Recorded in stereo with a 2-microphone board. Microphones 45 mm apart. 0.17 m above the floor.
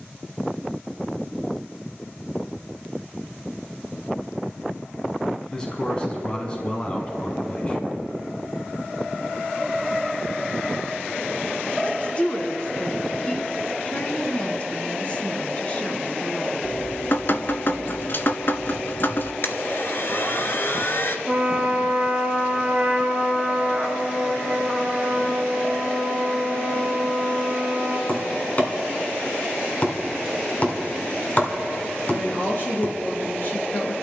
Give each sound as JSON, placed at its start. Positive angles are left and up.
{"t": 5.5, "sound": "a man speaking", "side_deg": 20, "distance_m": 1.4}
{"t": 11.8, "sound": "a woman speaking", "side_deg": 30, "distance_m": 1.3}
{"t": 16.6, "sound": "dripping", "side_deg": 50, "distance_m": 0.7}
{"t": 19.4, "sound": "a blender", "side_deg": 55, "distance_m": 0.9}
{"t": 21.3, "sound": "a trumpet", "side_deg": -10, "distance_m": 3.5}
{"t": 28.1, "sound": "tapping", "side_deg": 35, "distance_m": 1.9}
{"t": 32.1, "sound": "a woman speaking", "side_deg": 50, "distance_m": 3.0}